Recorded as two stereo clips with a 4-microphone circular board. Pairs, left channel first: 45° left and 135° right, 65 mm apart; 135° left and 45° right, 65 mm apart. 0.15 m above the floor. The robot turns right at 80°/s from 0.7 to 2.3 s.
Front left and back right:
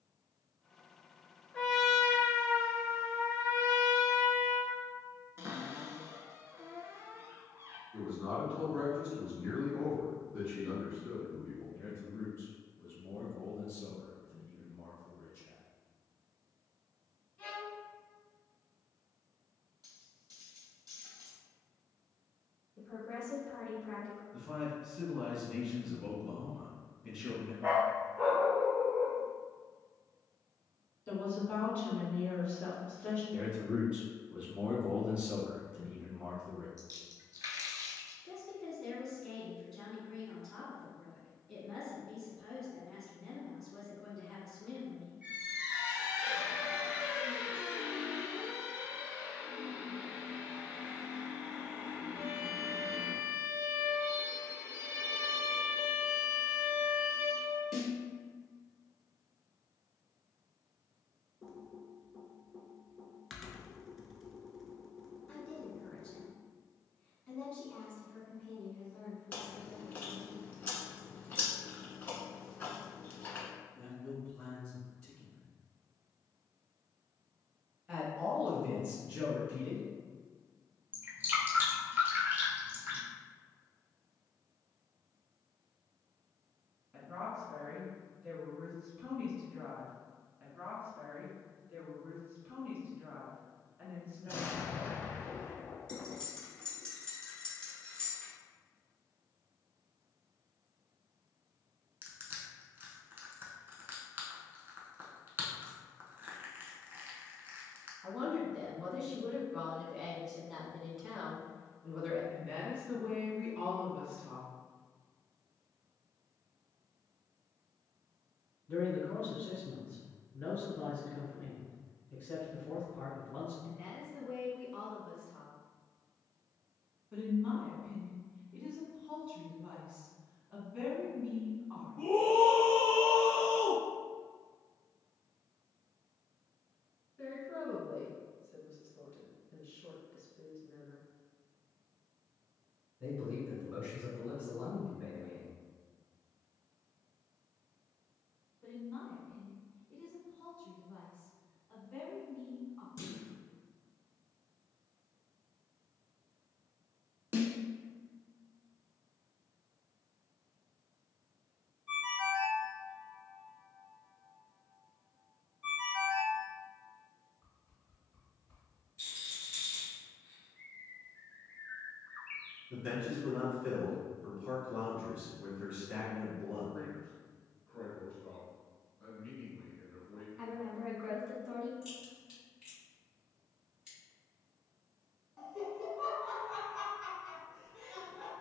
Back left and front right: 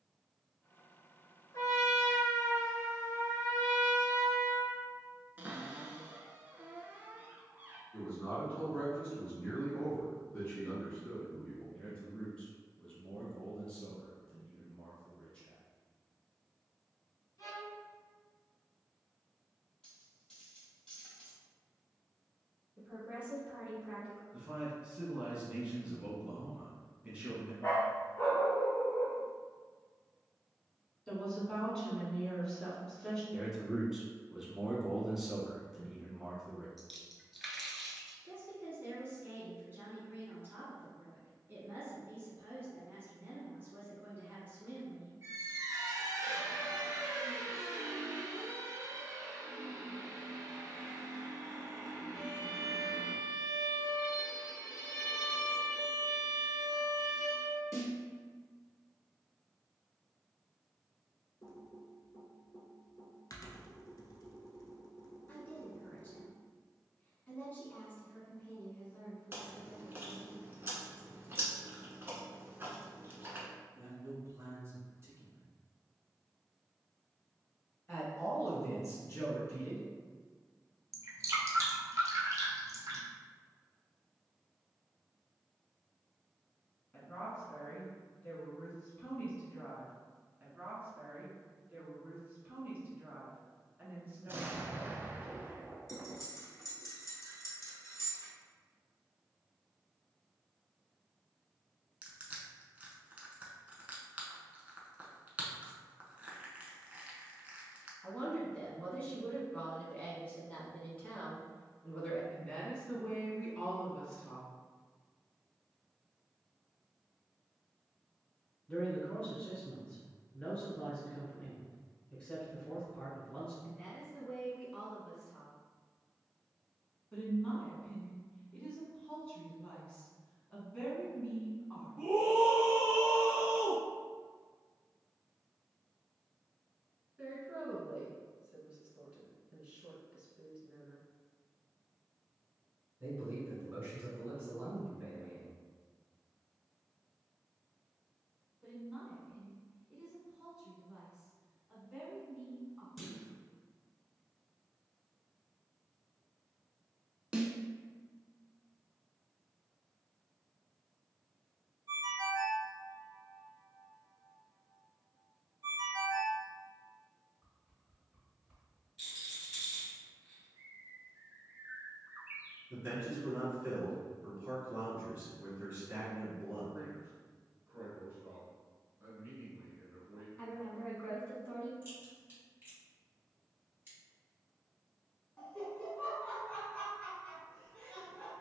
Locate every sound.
1.5 s a trumpet: 115° left, 0.9 m; by 4.9 s 175° left, 0.9 m
5.4 s a cupboard door: 100° right, 0.6 m
7.9 s a man speaking: straight behind, 1.8 m
11.7 s a man speaking: 70° left, 1.9 m
17.4 s a violin: 105° left, 1.1 m
19.8 s a dropped coin: 145° right, 2.0 m
22.8 s a woman speaking: 10° right, 1.4 m
24.3 s a man speaking: 70° right, 1.0 m
27.6 s a dog barking: 175° left, 1.1 m
31.1 s a woman speaking: 65° left, 1.4 m
33.3 s a man speaking: 125° right, 1.0 m
36.8 s a splash: 135° right, 0.7 m
38.2 s a woman speaking: 40° right, 1.4 m
45.2 s a squeak: 70° right, 0.9 m
52.1 s a violin: 135° right, 1.3 m
57.7 s a snare drum: 145° left, 1.7 m
61.4 s typing on a keyboard: 135° left, 0.6 m
65.3 s a woman speaking: 100° left, 1.3 m
69.3 s chewing: 5° right, 0.8 m
73.8 s a man speaking: 25° right, 1.3 m
77.9 s a man speaking: 165° left, 2.0 m
80.9 s dripping: 80° right, 0.8 m
86.9 s a woman speaking: 160° left, 1.2 m
90.4 s a woman speaking: 90° right, 1.3 m
94.3 s an explosion: straight ahead, 0.7 m
95.9 s cutlery clinking: 120° left, 1.1 m
102.0 s crushing: 105° right, 0.7 m
108.0 s a woman speaking: 140° left, 1.1 m
112.3 s a woman speaking: 170° right, 1.8 m
118.7 s a man speaking: 75° left, 1.6 m
123.6 s a woman speaking: 140° right, 1.3 m
127.1 s a woman speaking: 175° right, 1.2 m
132.0 s a scream: 5° left, 1.1 m
137.2 s a woman speaking: 20° left, 1.3 m
143.0 s a man speaking: 85° right, 1.7 m
148.6 s a woman speaking: 20° left, 1.3 m
153.0 s a clunk: 45° left, 1.0 m
157.3 s a snare drum: 110° right, 0.6 m
161.9 s a ringtone: 65° right, 1.1 m
167.4 s a whoosh: 25° left, 1.2 m
169.0 s a rattle: 55° left, 1.6 m
170.6 s a bird: 10° right, 0.5 m
172.7 s a man speaking: 80° right, 1.7 m
176.7 s a man speaking: 15° right, 1.6 m
180.4 s a woman speaking: 155° left, 1.1 m
181.8 s a crack: 65° right, 1.8 m
185.4 s laughter: 160° left, 1.0 m